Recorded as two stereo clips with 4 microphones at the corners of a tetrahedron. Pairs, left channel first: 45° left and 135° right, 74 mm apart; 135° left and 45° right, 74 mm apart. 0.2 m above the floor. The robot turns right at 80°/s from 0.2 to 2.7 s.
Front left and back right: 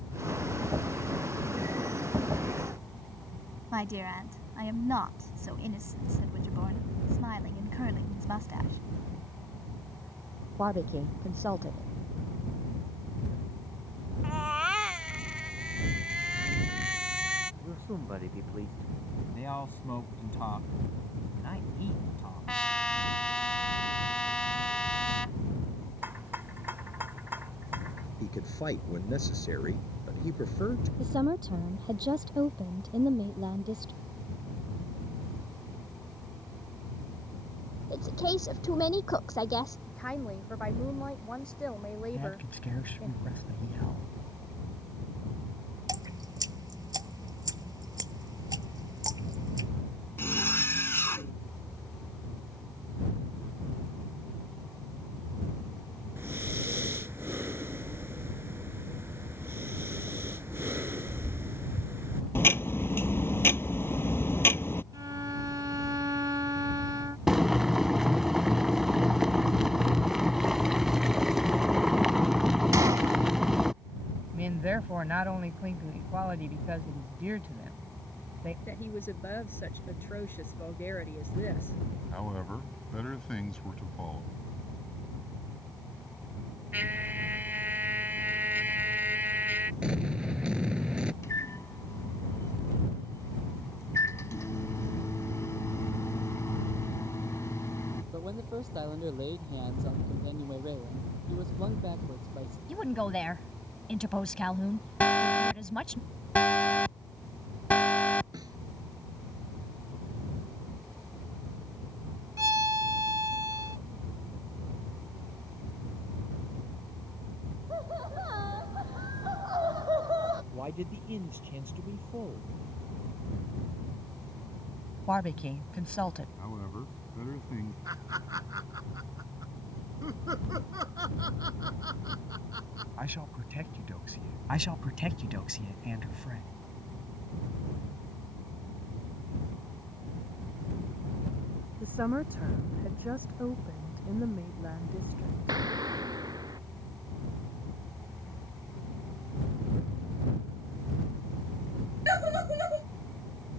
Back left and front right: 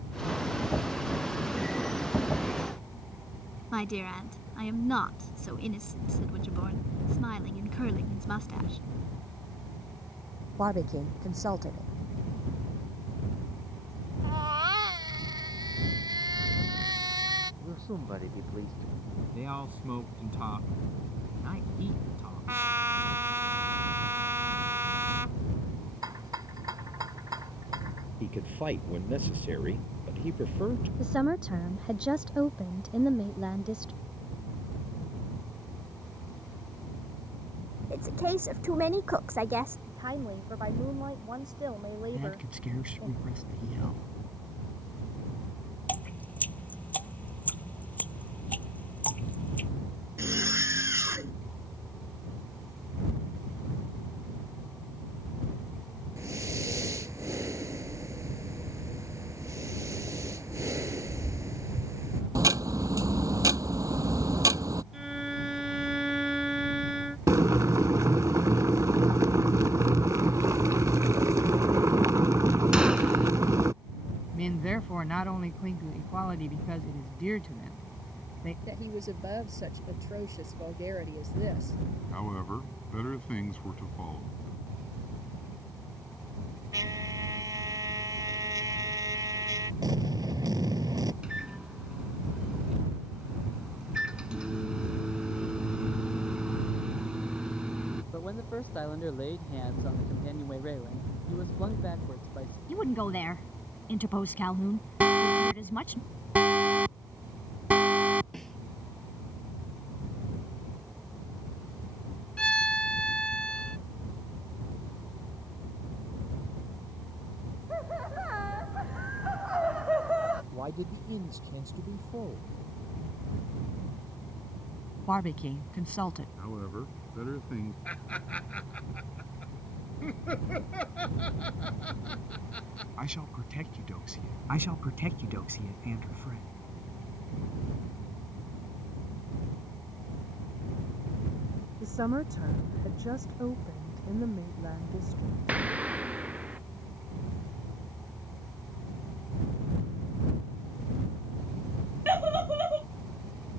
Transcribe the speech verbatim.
"My dear aunt, I am not so innocent," said Winterbourne, smiling and curling his mustache. Barbicane consulted it. "Will somebody be pleased to..." They all smoked and talked, and I eat and talk. He could fight when necessary, but he preferred to... The summer term had just opened in the Maitland district. "It's a case of too many cooks, I guess." "Kindly, for by moonlight one still may labor." Ned could scarce repress a yell. Therefore not only cling to equality because it is dear to them, they... That he was above such atrocious vulgarity as this. However, better things were to follow. But when the first islander laid hands on the companionway railing, he was flung backwards by... "You wouldn't go there," interposed Calhoun. "It is much..." Why did the inns chance to be full? Barbicane consulted. However, better things... "I shall protect Eudoxia. I shall protect Eudoxia and her friend." The summer term had just opened in the Maitland district.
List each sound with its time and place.
3.7 s a woman speaking: 150° right
10.6 s a woman speaking: 80° right
14.2 s a baby crying: 60° right
17.6 s a man speaking: 80° right
19.4 s a man speaking: 5° left
22.5 s a trumpet: 25° right
26.0 s a rattle: 75° right
28.2 s a man speaking: 20° left
31.0 s a woman speaking: 120° right
37.9 s a woman speaking: 15° left
39.9 s a woman speaking: 35° right
42.1 s a man speaking: 10° left
45.9 s dripping: 160° right
50.2 s a zipper: 5° right
56.2 s breathing: 85° right
62.4 s ticking: 10° right
64.9 s a violin: 125° right
67.3 s boiling: 55° right
72.7 s a gunshot: 120° right
74.3 s a man speaking: 160° right
78.7 s a woman speaking: 10° right
82.1 s a man speaking: 105° left
86.7 s a trumpet: 75° right
89.8 s an explosion: 60° right
91.2 s a microwave: 25° left
98.1 s a man speaking: 160° right
102.7 s a woman speaking: 110° left
105.0 s an alarm: 5° right
108.3 s a snare drum: 140° right
112.4 s a violin: 155° right
117.7 s laughter: 120° right
120.5 s a man speaking: 80° right
125.1 s a woman speaking: 95° left
126.4 s a man speaking: 50° left
127.8 s laughter: 155° right
133.0 s a man speaking: 110° right
134.5 s a man speaking: 65° right
141.8 s a woman speaking: 70° right
145.5 s an explosion: 115° right
152.1 s a scream: 105° right